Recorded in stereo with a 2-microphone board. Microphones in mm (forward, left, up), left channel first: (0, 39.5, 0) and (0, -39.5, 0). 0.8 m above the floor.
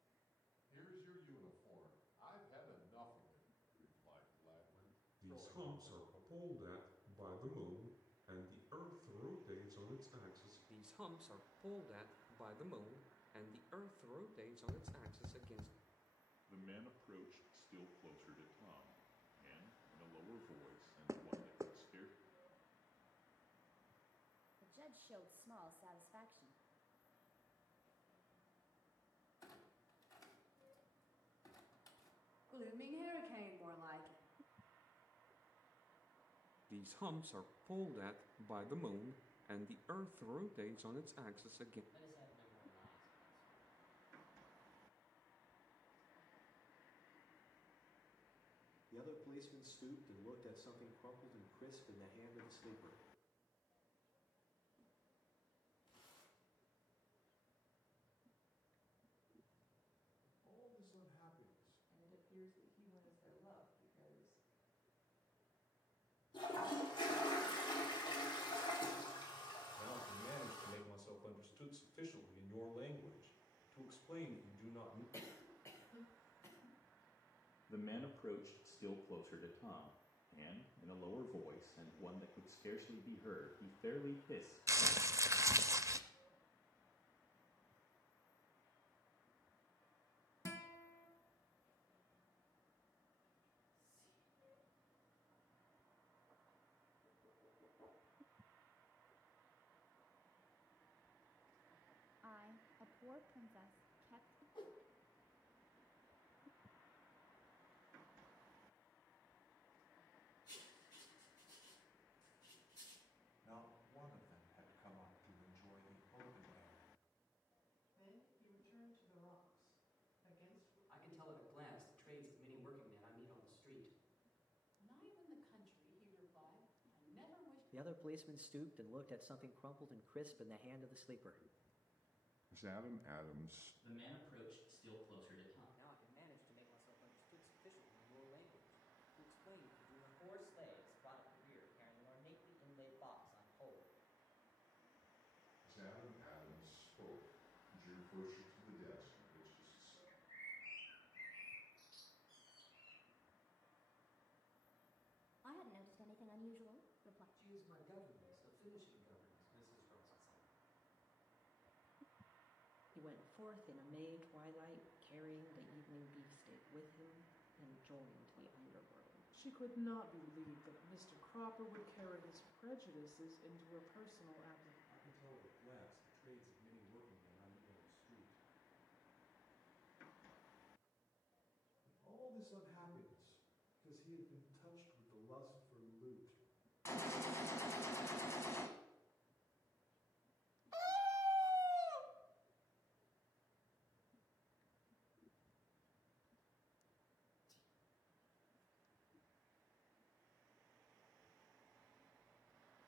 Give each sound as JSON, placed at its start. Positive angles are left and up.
{"t": 0.7, "sound": "a man speaking", "side_deg": 75, "distance_m": 4.0}
{"t": 5.2, "sound": "a man speaking", "side_deg": -50, "distance_m": 3.5}
{"t": 10.7, "sound": "a man speaking", "side_deg": -10, "distance_m": 1.0}
{"t": 14.7, "sound": "tapping", "side_deg": -50, "distance_m": 0.7}
{"t": 16.5, "sound": "a man speaking", "side_deg": -15, "distance_m": 1.1}
{"t": 21.1, "sound": "knocking", "side_deg": -40, "distance_m": 0.6}
{"t": 24.6, "sound": "a woman speaking", "side_deg": -20, "distance_m": 0.9}
{"t": 29.4, "sound": "a clunk", "side_deg": 50, "distance_m": 1.9}
{"t": 32.5, "sound": "a woman speaking", "side_deg": -35, "distance_m": 1.8}
{"t": 36.7, "sound": "a man speaking", "side_deg": -25, "distance_m": 0.5}
{"t": 41.9, "sound": "a man speaking", "side_deg": 65, "distance_m": 4.5}
{"t": 48.9, "sound": "a man speaking", "side_deg": 65, "distance_m": 2.0}
{"t": 55.9, "sound": "tearing paper", "side_deg": 80, "distance_m": 4.0}
{"t": 60.2, "sound": "a man speaking", "side_deg": 70, "distance_m": 2.0}
{"t": 61.9, "sound": "a woman speaking", "side_deg": 40, "distance_m": 7.0}
{"t": 66.3, "sound": "a toilet flushing", "side_deg": 75, "distance_m": 2.0}
{"t": 69.8, "sound": "a man speaking", "side_deg": 55, "distance_m": 3.5}
{"t": 75.1, "sound": "a cough", "side_deg": 35, "distance_m": 3.0}
{"t": 77.7, "sound": "a man speaking", "side_deg": 40, "distance_m": 1.0}
{"t": 84.7, "sound": "crumpling", "side_deg": -40, "distance_m": 0.7}
{"t": 90.5, "sound": "a guitar", "side_deg": 40, "distance_m": 1.8}
{"t": 93.7, "sound": "whispering", "side_deg": 50, "distance_m": 4.0}
{"t": 97.0, "sound": "knocking", "side_deg": 40, "distance_m": 6.0}
{"t": 102.2, "sound": "a woman speaking", "side_deg": -20, "distance_m": 0.6}
{"t": 104.5, "sound": "a whoosh", "side_deg": 85, "distance_m": 1.4}
{"t": 110.5, "sound": "writing", "side_deg": 60, "distance_m": 7.5}
{"t": 113.4, "sound": "a man speaking", "side_deg": 40, "distance_m": 5.0}
{"t": 118.0, "sound": "a woman speaking", "side_deg": 50, "distance_m": 5.5}
{"t": 120.9, "sound": "a man speaking", "side_deg": 10, "distance_m": 6.0}
{"t": 124.8, "sound": "a woman speaking", "side_deg": 5, "distance_m": 5.0}
{"t": 127.7, "sound": "a man speaking", "side_deg": -15, "distance_m": 0.7}
{"t": 132.5, "sound": "a man speaking", "side_deg": -30, "distance_m": 0.6}
{"t": 133.8, "sound": "a man speaking", "side_deg": 85, "distance_m": 7.5}
{"t": 135.7, "sound": "a man speaking", "side_deg": 35, "distance_m": 2.0}
{"t": 140.2, "sound": "a man speaking", "side_deg": 45, "distance_m": 3.5}
{"t": 145.6, "sound": "a man speaking", "side_deg": 60, "distance_m": 4.0}
{"t": 150.1, "sound": "a bird", "side_deg": 55, "distance_m": 4.5}
{"t": 155.4, "sound": "a woman speaking", "side_deg": 20, "distance_m": 0.9}
{"t": 157.4, "sound": "a man speaking", "side_deg": 50, "distance_m": 5.0}
{"t": 162.9, "sound": "a woman speaking", "side_deg": -20, "distance_m": 1.4}
{"t": 169.3, "sound": "a woman speaking", "side_deg": 50, "distance_m": 1.6}
{"t": 174.9, "sound": "a man speaking", "side_deg": 40, "distance_m": 5.0}
{"t": 181.8, "sound": "a man speaking", "side_deg": 50, "distance_m": 4.0}
{"t": 186.8, "sound": "a gunshot", "side_deg": 35, "distance_m": 1.4}
{"t": 190.7, "sound": "a scream", "side_deg": -40, "distance_m": 1.3}
{"t": 197.5, "sound": "whispering", "side_deg": 55, "distance_m": 2.5}